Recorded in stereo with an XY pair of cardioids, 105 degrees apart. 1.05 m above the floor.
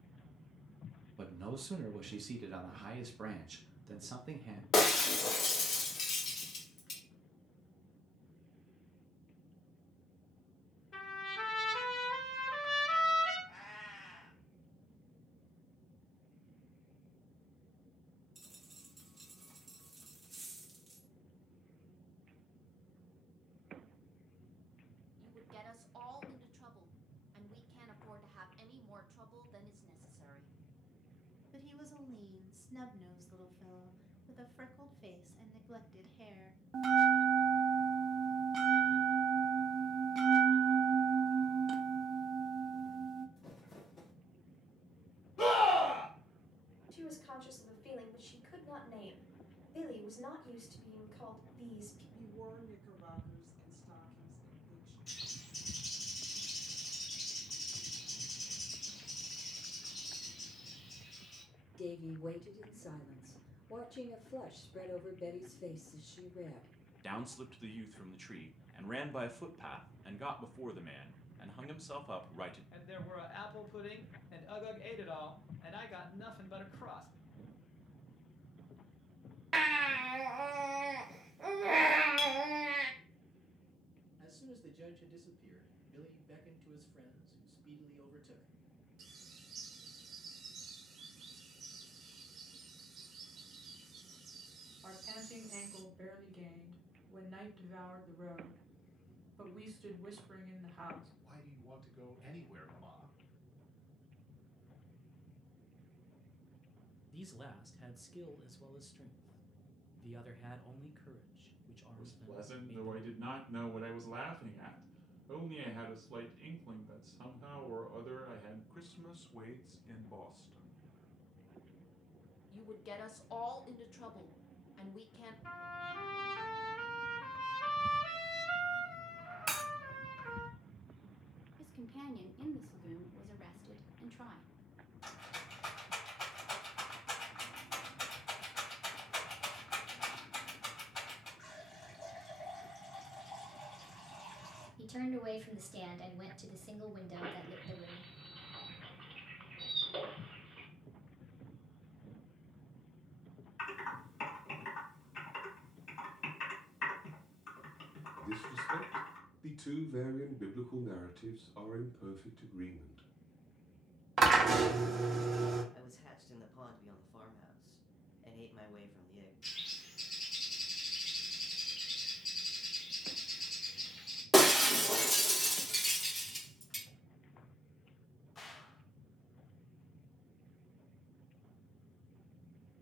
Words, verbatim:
But no sooner was she seated on the highest branch than something happened. Get us all into trouble, and we can't afford to have any more trouble than is necessary. But he was a lean, snub-nosed little fellow with a freckled face and neglected hair. She was conscious of a feeling which she could not name. Lily was not used to being called these people. He wore knickerbockers and stockings and boots. Davy waited in silence, watching a flush spread over Betty's face as she read. Down slipped the youth from the tree, and ran by a footpath, and got before the man, and hung himself up right at... And there were an apple pudding, and Ugug ate it all, and I got nothing but a crust. As soon as the judge had disappeared, Billy beckoned to his friends, who speedily overtook him. Our panting ankle barely gained when night devoured the road, but we stood whispering in the house. Why do you want to go anywhere, Mama? These last had skill as well as strength. The other had only courage, which arms them. It was pleasant, though I did not know what I was laughing at. Only I had a slight inkling that somehow or other I had Christmas waits in Boston. You would get us all into trouble, and we can't... His companion in the saloon was arrested and tried. He turned away from the stand and went to the single window that lit the room. In this respect, the two varying biblical narratives are in perfect agreement. I was hatched in the pond beyond the farmhouse and ate my way from the egg.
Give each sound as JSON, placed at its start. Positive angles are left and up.
{"t": 1.2, "sound": "a man speaking", "azimuth_deg": -40, "distance_m": 0.6}
{"t": 4.7, "sound": "breaking glass", "azimuth_deg": 65, "distance_m": 0.8}
{"t": 10.9, "sound": "a trumpet", "azimuth_deg": 40, "distance_m": 1.8}
{"t": 13.5, "sound": "a cat meowing", "azimuth_deg": 25, "distance_m": 1.7}
{"t": 18.4, "sound": "a dropped coin", "azimuth_deg": -20, "distance_m": 1.0}
{"t": 25.2, "sound": "a woman speaking", "azimuth_deg": -55, "distance_m": 0.7}
{"t": 31.5, "sound": "a woman speaking", "azimuth_deg": -10, "distance_m": 0.8}
{"t": 36.7, "sound": "a bell", "azimuth_deg": -50, "distance_m": 0.5}
{"t": 43.4, "sound": "crumpling", "azimuth_deg": 50, "distance_m": 0.9}
{"t": 45.4, "sound": "a scream", "azimuth_deg": 55, "distance_m": 1.6}
{"t": 46.9, "sound": "a woman speaking", "azimuth_deg": 45, "distance_m": 2.0}
{"t": 52.1, "sound": "a woman speaking", "azimuth_deg": -65, "distance_m": 0.8}
{"t": 55.1, "sound": "a bird", "azimuth_deg": 35, "distance_m": 1.9}
{"t": 61.8, "sound": "a woman speaking", "azimuth_deg": 45, "distance_m": 1.5}
{"t": 67.0, "sound": "a man speaking", "azimuth_deg": 0, "distance_m": 0.6}
{"t": 72.7, "sound": "a man speaking", "azimuth_deg": 65, "distance_m": 0.6}
{"t": 79.5, "sound": "a baby crying", "azimuth_deg": -35, "distance_m": 0.6}
{"t": 82.2, "sound": "a clink", "azimuth_deg": 40, "distance_m": 0.7}
{"t": 84.2, "sound": "a man speaking", "azimuth_deg": -25, "distance_m": 1.2}
{"t": 89.0, "sound": "a bird", "azimuth_deg": -65, "distance_m": 0.5}
{"t": 94.8, "sound": "a woman speaking", "azimuth_deg": -35, "distance_m": 1.6}
{"t": 101.2, "sound": "a man speaking", "azimuth_deg": 20, "distance_m": 1.7}
{"t": 107.1, "sound": "a man speaking", "azimuth_deg": 5, "distance_m": 0.5}
{"t": 112.0, "sound": "a man speaking", "azimuth_deg": -60, "distance_m": 0.9}
{"t": 118.7, "sound": "a man speaking", "azimuth_deg": 15, "distance_m": 0.8}
{"t": 122.5, "sound": "a woman speaking", "azimuth_deg": 60, "distance_m": 0.8}
{"t": 125.4, "sound": "a trumpet", "azimuth_deg": 50, "distance_m": 1.7}
{"t": 129.5, "sound": "breaking glass", "azimuth_deg": -25, "distance_m": 1.6}
{"t": 131.6, "sound": "a woman speaking", "azimuth_deg": -10, "distance_m": 1.1}
{"t": 135.0, "sound": "a rattle", "azimuth_deg": 45, "distance_m": 2.0}
{"t": 141.4, "sound": "a running tap", "azimuth_deg": 55, "distance_m": 1.7}
{"t": 144.8, "sound": "a woman speaking", "azimuth_deg": -25, "distance_m": 1.1}
{"t": 147.2, "sound": "a squeak", "azimuth_deg": -35, "distance_m": 1.7}
{"t": 153.6, "sound": "typing on a keyboard", "azimuth_deg": 65, "distance_m": 1.8}
{"t": 158.2, "sound": "a man speaking", "azimuth_deg": 0, "distance_m": 1.2}
{"t": 164.2, "sound": "a drill", "azimuth_deg": -50, "distance_m": 0.8}
{"t": 165.7, "sound": "a man speaking", "azimuth_deg": 30, "distance_m": 0.7}
{"t": 169.4, "sound": "a bird", "azimuth_deg": 25, "distance_m": 1.5}
{"t": 174.3, "sound": "breaking glass", "azimuth_deg": 10, "distance_m": 1.0}
{"t": 178.3, "sound": "a gunshot", "azimuth_deg": 35, "distance_m": 0.6}